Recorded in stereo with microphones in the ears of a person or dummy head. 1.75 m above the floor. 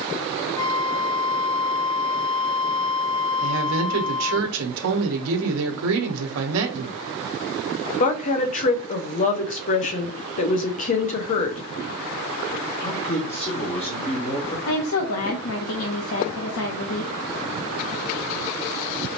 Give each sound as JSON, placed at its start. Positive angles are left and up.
{"t": 0.6, "sound": "a flute", "side_deg": 80, "distance_m": 1.3}
{"t": 3.4, "sound": "a woman speaking", "side_deg": -80, "distance_m": 1.1}
{"t": 8.0, "sound": "a woman speaking", "side_deg": 40, "distance_m": 0.7}
{"t": 12.8, "sound": "a man speaking", "side_deg": 25, "distance_m": 1.2}
{"t": 14.7, "sound": "a woman speaking", "side_deg": 80, "distance_m": 0.7}